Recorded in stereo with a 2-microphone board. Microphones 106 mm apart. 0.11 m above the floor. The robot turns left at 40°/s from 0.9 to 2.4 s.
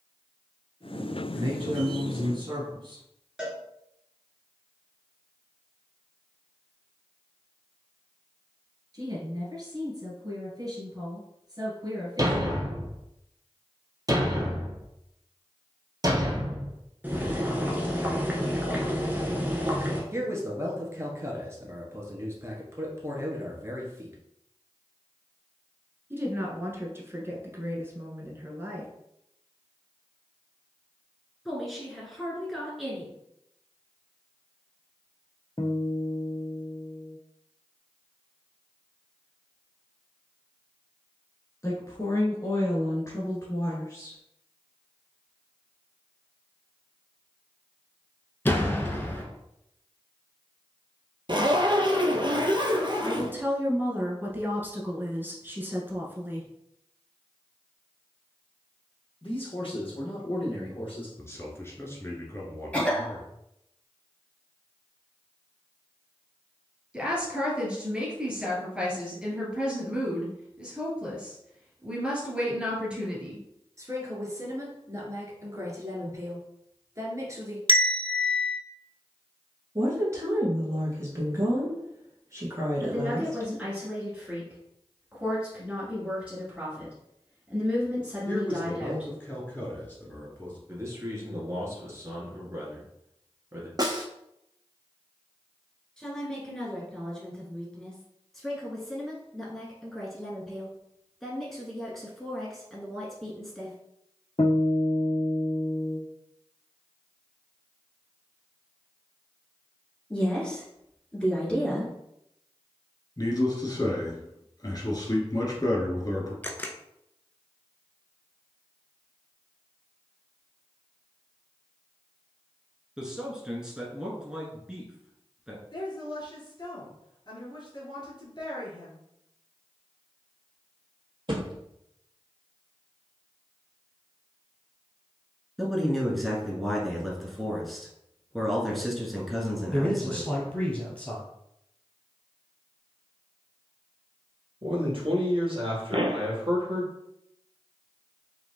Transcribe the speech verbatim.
Nature moves in circles. She had never seen so queer a fishing pole, so queer a fishing. Here was the wealth of Calcutta as the Mariposa news packet put it poured out at our very feet. He did not want her to forget the greatest moment in her life. Told me she had hardly got any. Like pouring oil on troubled waters. Tell your mother what the obstacle is, she said thoughtfully. These horses were not ordinary horses. And selfishness may become one power. To ask Carthage to make these sacrifices in her present mood is hopeless. We must await an opportunity. Sprinkle with cinnamon, nutmeg, and grated lemon peel. Then mix with the... What a time the lark has been gone, she cried at last. The nugget was an isolated freak. Quartz could not be worked at a profit, and the movement suddenly died out. Here was the wealth of Calcutta as the Mariposa. For this reason, the loss of a son or brother, or the... Shall I make another acknowledgement of weakness? Sprinkle with cinnamon, nutmeg, and grated lemon peel. Then mix with the yolks of four eggs and the whites beaten stiff. Yes, the idea. Needless to say, I shall sleep much better with our... The substance that looked like beef, that... There's a luscious stone, under which they wanted to bury him. Nobody knew exactly why they had left the forest, where all their sisters and cousins and aunts lived. There is a slight breeze outside. More than twenty years after, I have heard her...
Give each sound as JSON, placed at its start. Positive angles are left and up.
{"t": 1.3, "sound": "a man speaking", "azimuth_deg": -60, "distance_m": 2.5}
{"t": 3.4, "sound": "a cowbell", "side_deg": -5, "distance_m": 1.6}
{"t": 8.9, "sound": "a woman speaking", "side_deg": -35, "distance_m": 2.0}
{"t": 12.2, "sound": "a thud", "side_deg": -35, "distance_m": 1.3}
{"t": 17.0, "sound": "boiling", "side_deg": -20, "distance_m": 1.0}
{"t": 20.1, "sound": "a man speaking", "side_deg": -25, "distance_m": 1.4}
{"t": 26.1, "sound": "a woman speaking", "side_deg": -25, "distance_m": 1.1}
{"t": 31.4, "sound": "a woman speaking", "side_deg": 0, "distance_m": 1.5}
{"t": 35.6, "sound": "a guitar", "side_deg": 40, "distance_m": 0.7}
{"t": 41.6, "sound": "a woman speaking", "side_deg": 30, "distance_m": 1.2}
{"t": 48.5, "sound": "a door slam", "side_deg": 20, "distance_m": 0.7}
{"t": 51.3, "sound": "a zipper", "side_deg": -50, "distance_m": 0.9}
{"t": 53.0, "sound": "a woman speaking", "side_deg": -20, "distance_m": 1.1}
{"t": 59.2, "sound": "a man speaking", "side_deg": 55, "distance_m": 2.5}
{"t": 61.2, "sound": "a man speaking", "side_deg": 25, "distance_m": 1.2}
{"t": 62.7, "sound": "a cough", "side_deg": 15, "distance_m": 2.5}
{"t": 66.9, "sound": "a woman speaking", "side_deg": -10, "distance_m": 1.9}
{"t": 73.8, "sound": "a woman speaking", "side_deg": -30, "distance_m": 1.6}
{"t": 77.7, "sound": "a bell", "side_deg": 60, "distance_m": 0.8}
{"t": 79.8, "sound": "a woman speaking", "side_deg": -30, "distance_m": 1.9}
{"t": 82.8, "sound": "a woman speaking", "side_deg": -10, "distance_m": 1.6}
{"t": 88.3, "sound": "a man speaking", "side_deg": 15, "distance_m": 1.4}
{"t": 90.7, "sound": "a man speaking", "side_deg": -25, "distance_m": 1.6}
{"t": 93.8, "sound": "a snare drum", "side_deg": -40, "distance_m": 1.0}
{"t": 96.0, "sound": "a woman speaking", "side_deg": 5, "distance_m": 1.5}
{"t": 98.3, "sound": "a woman speaking", "side_deg": 5, "distance_m": 1.0}
{"t": 104.4, "sound": "a guitar", "side_deg": 65, "distance_m": 2.0}
{"t": 110.1, "sound": "a woman speaking", "side_deg": 10, "distance_m": 1.9}
{"t": 113.2, "sound": "a man speaking", "side_deg": 35, "distance_m": 1.3}
{"t": 116.4, "sound": "a camera shutter", "side_deg": 15, "distance_m": 0.6}
{"t": 123.0, "sound": "a man speaking", "side_deg": -5, "distance_m": 1.1}
{"t": 125.7, "sound": "a woman speaking", "side_deg": 45, "distance_m": 2.0}
{"t": 131.3, "sound": "a thud", "side_deg": -50, "distance_m": 1.6}
{"t": 135.6, "sound": "a man speaking", "side_deg": 0, "distance_m": 1.1}
{"t": 139.7, "sound": "a man speaking", "side_deg": 15, "distance_m": 2.0}
{"t": 144.6, "sound": "a man speaking", "side_deg": -55, "distance_m": 2.0}
{"t": 145.9, "sound": "a pop", "side_deg": -55, "distance_m": 0.7}